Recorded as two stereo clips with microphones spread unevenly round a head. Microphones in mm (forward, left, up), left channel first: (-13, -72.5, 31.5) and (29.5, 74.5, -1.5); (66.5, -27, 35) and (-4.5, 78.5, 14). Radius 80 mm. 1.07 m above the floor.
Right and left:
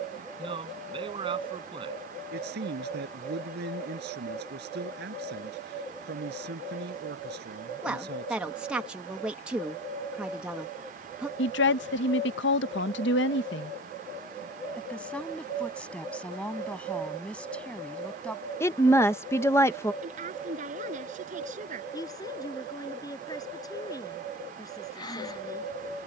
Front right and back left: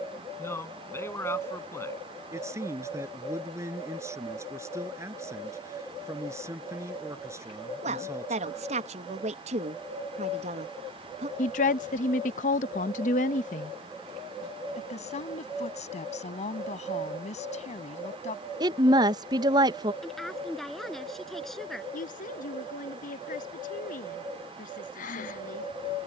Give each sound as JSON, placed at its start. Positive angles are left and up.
{"t": 0.4, "sound": "a man speaking", "azimuth_deg": 15}
{"t": 2.3, "sound": "a man speaking", "azimuth_deg": 55}
{"t": 7.8, "sound": "a woman speaking", "azimuth_deg": 155}
{"t": 11.4, "sound": "a woman speaking", "azimuth_deg": -95}
{"t": 14.8, "sound": "a woman speaking", "azimuth_deg": -25}
{"t": 18.6, "sound": "a woman speaking", "azimuth_deg": 175}
{"t": 20.0, "sound": "a woman speaking", "azimuth_deg": 30}
{"t": 21.9, "sound": "a woman speaking", "azimuth_deg": -40}
{"t": 24.9, "sound": "breathing", "azimuth_deg": -45}